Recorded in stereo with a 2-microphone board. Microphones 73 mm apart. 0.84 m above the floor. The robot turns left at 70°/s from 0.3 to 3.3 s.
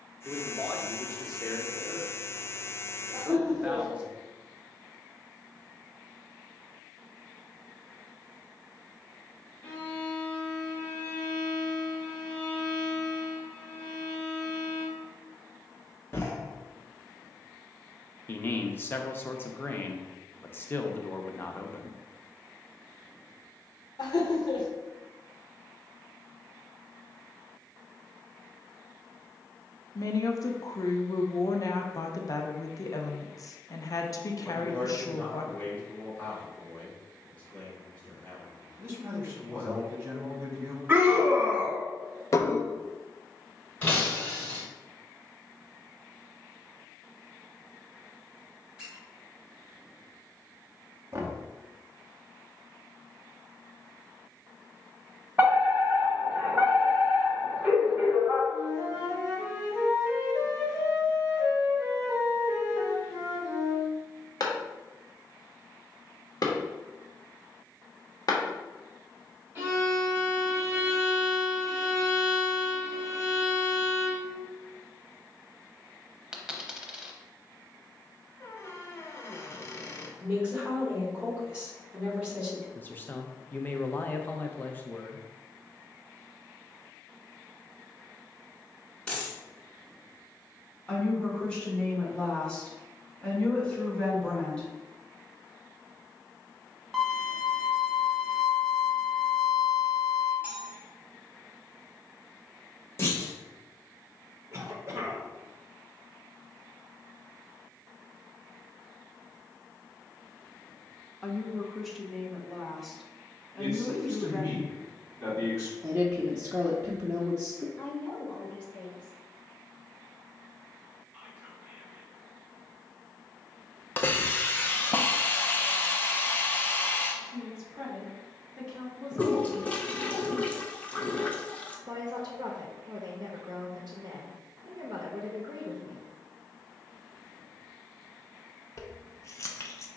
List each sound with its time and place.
0.2 s a man speaking: 170° right, 0.8 m; by 4.1 s 20° right, 0.8 m
3.1 s laughter: 45° right (ahead or behind), 1.6 m; by 3.9 s 30° right (ahead or behind), 1.6 m
9.6 s a violin: 20° left (ahead or behind), 1.0 m
16.1 s a door slam: 35° left (ahead or behind), 1.0 m
18.3 s a man speaking: 30° left (ahead or behind), 0.6 m
24.0 s laughter: 70° left (ahead or behind), 1.1 m
29.9 s a woman speaking: 50° left (ahead or behind), 0.6 m
34.5 s a man speaking: 15° left (ahead or behind), 2.5 m
38.8 s a man speaking: 30° right (ahead or behind), 1.4 m
40.9 s a scream: 25° right (ahead or behind), 1.4 m
42.3 s dishes clattering: 40° left (ahead or behind), 0.5 m
43.8 s breaking glass: 20° left (ahead or behind), 1.6 m
48.8 s a squeak: 10° right (ahead or behind), 1.7 m
51.1 s knocking: 40° right (ahead or behind), 0.7 m
55.4 s a fire alarm: 25° right (ahead or behind), 1.5 m
58.5 s a flute: 15° right (ahead or behind), 1.9 m
64.4 s a clap: 55° left (ahead or behind), 1.1 m
69.5 s a violin: 25° right (ahead or behind), 2.5 m
76.3 s a dropped coin: 10° right (ahead or behind), 0.8 m
78.4 s a squeak: 40° left (ahead or behind), 0.9 m
80.2 s a woman speaking: 15° right (ahead or behind), 1.9 m
82.8 s a man speaking: 25° left (ahead or behind), 0.6 m
89.1 s a dropped coin: 15° left (ahead or behind), 1.8 m
90.9 s a woman speaking: 10° left (ahead or behind), 2 m
96.9 s a violin: centre (ahead or behind), 1.0 m
100.4 s cutlery clinking: 20° right (ahead or behind), 1.3 m
103.0 s a clunk: 35° left (ahead or behind), 1.4 m
104.5 s a cough: 40° right (ahead or behind), 1.1 m
111.2 s a woman speaking: centre (ahead or behind), 1.0 m
113.6 s a man speaking: centre (ahead or behind), 2.5 m
115.8 s a woman speaking: 25° right (ahead or behind), 0.7 m
117.8 s a woman speaking: 20° left (ahead or behind), 1.1 m
121.1 s whispering: 20° right (ahead or behind), 1.1 m
124.0 s a hiss: 25° left (ahead or behind), 0.5 m
127.2 s a woman speaking: 15° right (ahead or behind), 1.9 m
129.1 s a toilet flushing: 20° left (ahead or behind), 0.6 m
131.9 s a woman speaking: 55° right (ahead or behind), 0.8 m
138.8 s keys jangling: 40° left (ahead or behind), 0.6 m